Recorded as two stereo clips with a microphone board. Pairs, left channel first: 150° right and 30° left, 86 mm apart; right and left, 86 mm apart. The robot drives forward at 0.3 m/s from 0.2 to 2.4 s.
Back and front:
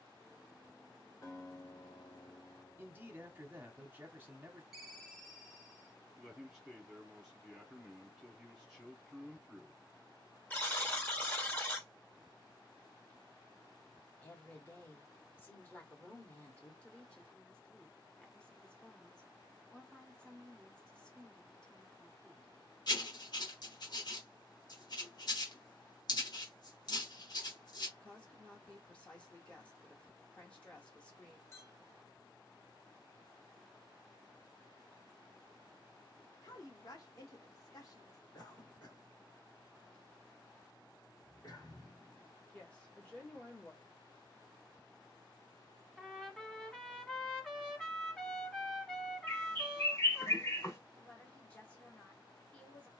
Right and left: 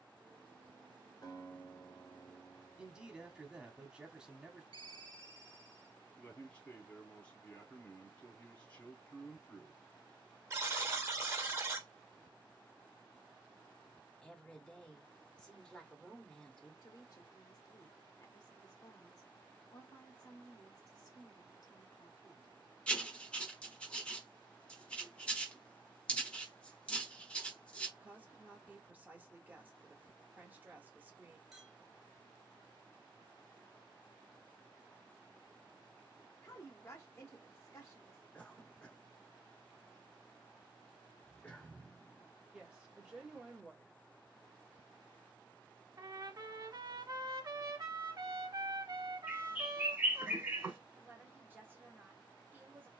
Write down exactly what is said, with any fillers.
Indeed, after that, though Jefferson never let him stay there most of the afternoon until he was chilled through and through. Every day seems like a romantic to reach it from his sleep, at least of his friends, or find some means to swing it until he complete. Cause could not be precisely guessed, but a French dress was screened. How you rushed into the discussions. Yes, a genuine one. Whether he jested or not, he was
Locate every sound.
1.2 s a guitar: 105° right, 1.7 m; by 3.8 s 120° right, 1.8 m
2.8 s a man speaking: 20° left, 0.8 m
4.7 s a ringtone: 55° right, 0.8 m
6.2 s a man speaking: 50° right, 1.2 m
10.5 s a buzzer: 140° left, 1.7 m
14.2 s a woman speaking: 150° right, 1.2 m
16.8 s a woman speaking: 70° right, 1.5 m
22.9 s writing: 165° right, 0.9 m
28.0 s a woman speaking: 145° left, 1.3 m
31.5 s a clink: 170° left, 0.7 m
36.4 s a woman speaking: 135° right, 1.1 m
38.3 s a cough: 150° right, 1.6 m
42.5 s a woman speaking: 155° left, 1.2 m
46.0 s a trumpet: 130° left, 0.9 m
49.3 s a bird: 155° left, 1.2 m
51.0 s a woman speaking: 145° left, 1.4 m